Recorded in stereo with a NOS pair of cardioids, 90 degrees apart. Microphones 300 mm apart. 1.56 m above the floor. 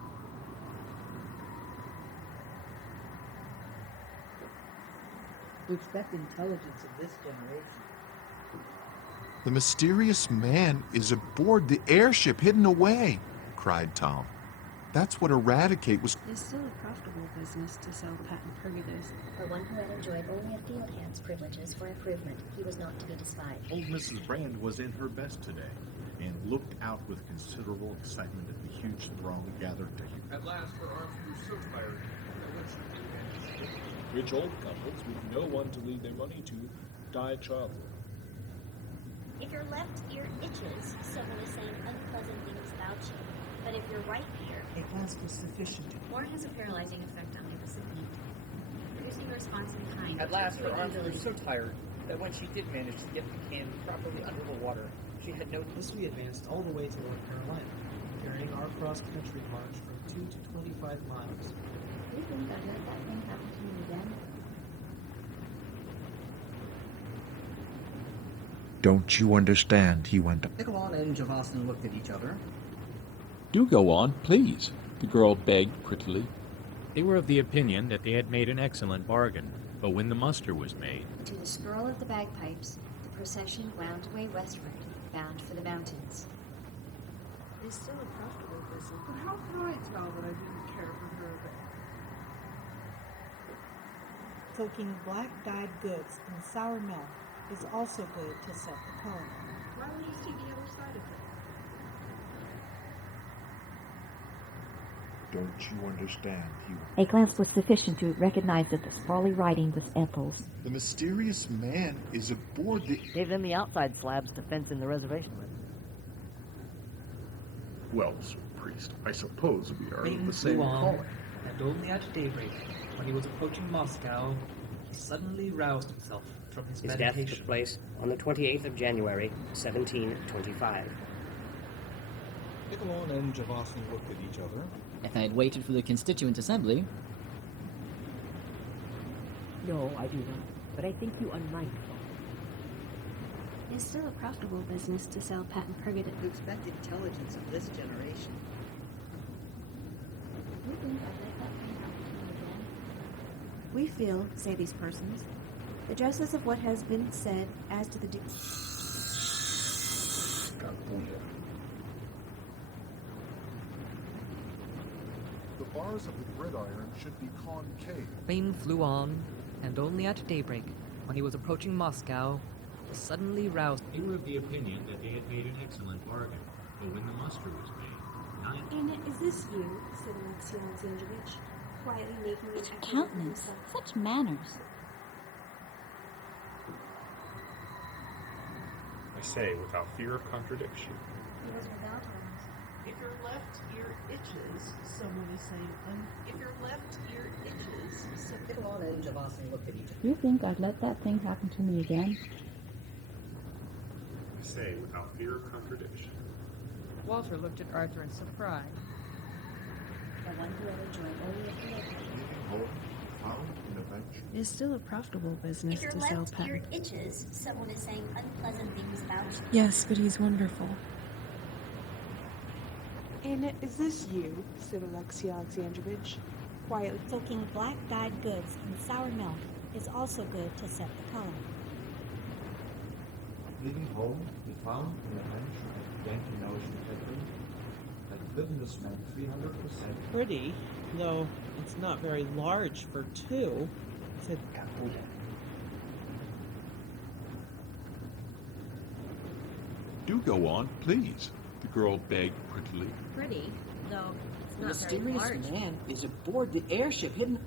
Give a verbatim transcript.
We expect intelligence of this generation. The mysterious man is aboard the airship, hidden away, cried Tom. That's what Eradicate was... It's still a profitable business to sell patent purgatives. For one who had enjoyed only a few enhanced privileges for improvement, he was not to be despised. Old Missus Brand was in her best today, and looked out with considerable excitement at the huge throng gathered to hear. At last, her arms grew so tired that rich old couples with no one to leave their money to died childless. If your left ear itches, someone is saying unpleasant things about you. But if your right ear... A blast is sufficient. Or has a paralyzing effect on the opposite beat, producing a response in kind. At last, her arms were so tired that when she did manage to get the can properly under the water, she had no... Thus we advanced all the way to North Carolina, carrying our cross-country march from two to twenty-five miles. Do you think I'd let that thing happen to me again? Don't you understand? He went on. Ichabod and Javastin looked at each other. Do go on, please, the girl begged prettily. They were of the opinion that they had made an excellent bargain, but when the muster was made... To the skirl of the bagpipes, the procession wound away westward, bound for the mountains. It's still a profitable business. But how can I tell that I didn't care for her then? Cooking black dyed goods in sour milk is also good to set the tone. Why would you see the other side of it? Don't you understand? He... A glance was sufficient to recognize that the sprawly writing was Ethel's. The mysterious man is aboard the... Gave them the outside slabs to fence in the reservation with. Well, Sir Priest, I suppose we are of the same calling. And only at daybreak, when he was approaching Moscow, he suddenly roused himself from his, his meditation. His death took place on the twenty-eighth of January, seventeen twenty-five. Ichabod and Javastin looked at each other. If I had waited for the Constituent Assembly... No, I do not. But I think you unmindful. It's still a profitable business to sell patent purgatives. We expect intelligence of this generation. You think I'd let that thing happen to me again? We feel, say these persons, the justice of what has been said as to the... De- The bars of the gridiron should be concave. Fame flew on, and only at daybreak, when he was approaching Moscow, was suddenly roused. They were of the opinion that they had made an excellent bargain, but when the muster was made, nine... Anna, is this you? Said Alexei Alexandrovich, quietly making an effort. Countenance, such manners. I say, without fear of contradiction. He was without arms. If your left ear itches, someone is saying, un- if your left ear itches, so Ichabod and Javastin looked at each other. You think I'd let that thing happen to me again? I say, without fear of contradiction. Walter looked at Arthur in surprise. The one who had enjoyed only a few It's still a profitable business to sell patents. If your left ear itches, someone is saying unpleasant things about you. Yes, but he's wonderful. Anna, is this you? Said Alexei Alexandrovich, quietly. Cooking black dyed goods in sour milk is also good to set the color. Leaving home, he found in a bench at Yankee Notion Pickering that goodness meant three hundred percent. Pretty, though it's not very large for two, said Caputa. Do go on, please, the girl begged prettily. Pretty, though it's not very large. The mysterious man is aboard the airship hidden...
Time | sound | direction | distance
5.7 | a man speaking | 15° right | 1.1 m
9.4 | a man speaking | 65° left | 0.6 m
16.2 | a woman speaking | 50° right | 1.2 m
19.4 | a woman speaking | 45° right | 3.5 m
23.7 | a man speaking | 45° right | 1.7 m
30.3 | a man speaking | 65° right | 8.5 m
34.1 | a man speaking | 50° left | 2.5 m
39.4 | a woman speaking | 50° right | 4.5 m
44.7 | a woman speaking | 65° right | 5.5 m
46.1 | a woman speaking | 40° right | 5 m
50.2 | a man speaking | 30° right | 2.5 m
55.8 | a man speaking | 65° right | 5 m
62.1 | a woman speaking | 65° right | 4 m
68.8 | a man speaking | 40° right | 0.5 m
70.6 | a man speaking | 55° right | 3 m
73.5 | a man speaking | 20° left | 0.6 m
77.0 | a man speaking | 55° left | 0.5 m
81.2 | a woman speaking | 50° right | 3.5 m
87.6 | a woman speaking | 50° left | 2.5 m
89.1 | a woman speaking | 50° right | 1.3 m
94.5 | a woman speaking | 25° right | 2.5 m
99.8 | a woman speaking | 45° right | 7 m
105.3 | a man speaking | 30° left | 2.0 m
107.0 | a woman speaking | 5° right | 0.6 m
110.6 | a man speaking | 30° right | 1.9 m
113.1 | a man speaking | 5° left | 0.6 m
117.9 | a man speaking | 60° right | 1.5 m
120.0 | a man speaking | 45° right | 4 m
126.8 | a man speaking | 30° left | 1.7 m
132.7 | a man speaking | 25° left | 1.5 m
135.0 | a man speaking | 70° right | 0.6 m
139.6 | a woman speaking | 5° right | 0.6 m
143.7 | a woman speaking | 60° right | 1.8 m
146.2 | a man speaking | 55° left | 2 m
150.6 | a woman speaking | 55° right | 3.5 m
153.7 | a woman speaking | 70° right | 1.5 m
158.3 | sawing | 55° right | 4.5 m
160.6 | a man speaking | 65° right | 7.5 m
165.6 | a man speaking | straight ahead | 2.5 m
168.3 | a man speaking | 60° right | 0.5 m
173.9 | a man speaking | 45° right | 6.5 m
178.7 | a woman speaking | 55° right | 4.5 m
182.6 | a woman speaking | 20° left | 1.0 m
189.2 | a man speaking | 40° right | 2.5 m
191.4 | a woman speaking | 60° right | 8 m
192.8 | a woman speaking | 70° right | 6.5 m
196.2 | a woman speaking | 50° right | 5.5 m
198.5 | a man speaking | 45° right | 4 m
200.0 | a woman speaking | 20° right | 0.9 m
204.4 | a man speaking | 60° right | 10 m
207.1 | a woman speaking | 65° left | 1.2 m
210.2 | a woman speaking | 45° right | 4 m
212.1 | a man speaking | 60° right | 6 m
214.3 | a woman speaking | 50° left | 1.1 m
215.7 | a woman speaking | 35° right | 4.5 m
219.5 | a woman speaking | 45° right | 1.1 m
223.2 | a woman speaking | straight ahead | 1.7 m
227.1 | a woman speaking | 20° right | 1.0 m
233.6 | a man speaking | 60° right | 4.5 m
240.1 | a woman speaking | 20° right | 0.9 m
244.5 | a man speaking | 65° right | 7.5 m
250.1 | a man speaking | 65° left | 1.0 m
253.2 | a woman speaking | 55° left | 2.5 m
254.6 | a man speaking | 20° right | 2.5 m